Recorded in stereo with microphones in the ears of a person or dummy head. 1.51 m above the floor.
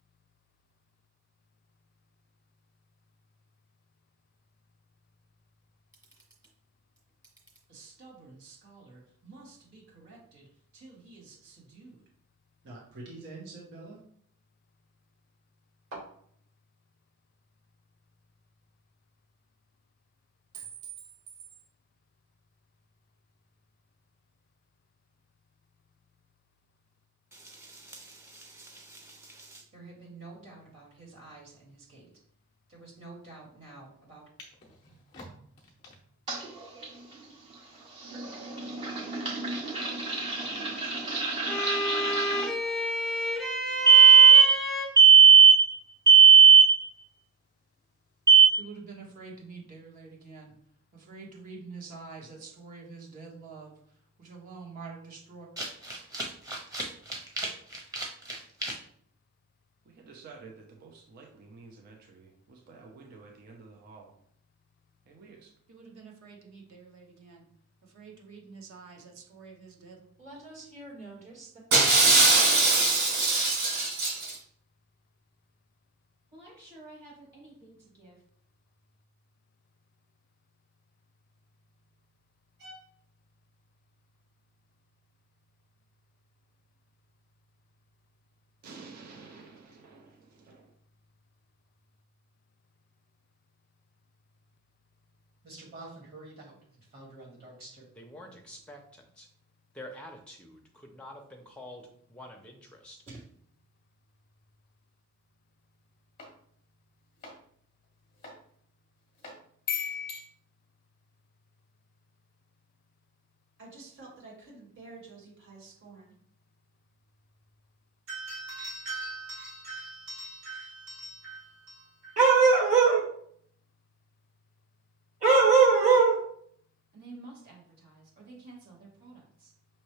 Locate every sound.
5.9 s a camera shutter: 15° right (ahead or behind), 1.4 m
7.7 s a man speaking: 75° right (ahead or behind), 2.5 m
12.6 s a man speaking: 70° right (ahead or behind), 1.5 m
15.9 s a thud: 70° right (ahead or behind), 3 m
20.5 s a clink: 45° right (ahead or behind), 1.4 m
27.3 s frying: 5° right (ahead or behind), 0.5 m
29.7 s a woman speaking: 80° right, 2.5 m
34.4 s a drawer: 20° left (ahead or behind), 0.6 m
36.3 s a toilet flushing: 35° right (ahead or behind), 1.2 m
41.5 s a violin: centre (ahead or behind), 0.6 m
43.9 s a fire alarm: 15° right (ahead or behind), 0.6 m
48.6 s a woman speaking: 50° right (ahead or behind), 1.4 m
55.6 s crumpling: 15° right (ahead or behind), 0.8 m
59.9 s a man speaking: 55° right (ahead or behind), 0.8 m
65.7 s a woman speaking: 70° right (ahead or behind), 1.1 m
70.2 s a woman speaking: 40° right (ahead or behind), 1.8 m
71.7 s breaking glass: 55° right (ahead or behind), 3 m
76.3 s a woman speaking: 20° right (ahead or behind), 1.3 m
82.6 s a violin: 60° right (ahead or behind), 3 m
88.6 s an explosion: 55° right (ahead or behind), 1.0 m
95.4 s a man speaking: 50° right (ahead or behind), 2 m
98.0 s a man speaking: 10° left (ahead or behind), 0.5 m
103.1 s a thud: 45° right (ahead or behind), 2 m
106.2 s chopping: 25° left (ahead or behind), 1.0 m
109.7 s a chime: 15° left (ahead or behind), 0.9 m
113.6 s a woman speaking: 75° right (ahead or behind), 2 m
118.1 s a doorbell: 70° right (ahead or behind), 3 m
122.2 s a dog barking: 35° right (ahead or behind), 1.5 m
126.9 s a woman speaking: 60° right (ahead or behind), 1.4 m